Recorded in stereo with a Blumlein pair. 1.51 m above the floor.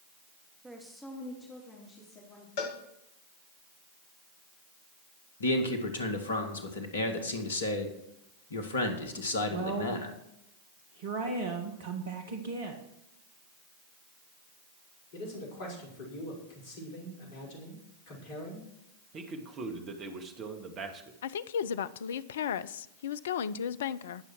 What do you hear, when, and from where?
0.6 s a woman speaking: 10° right, 2.5 m; by 2.5 s 35° left, 3.5 m
2.6 s a cowbell: 50° left, 2 m
5.4 s a man speaking: 70° left, 2 m
9.5 s a woman speaking: 60° right, 1.7 m
15.1 s a man speaking: 50° left, 6 m
19.1 s a man speaking: 30° right, 2 m
21.2 s a woman speaking: 60° left, 0.5 m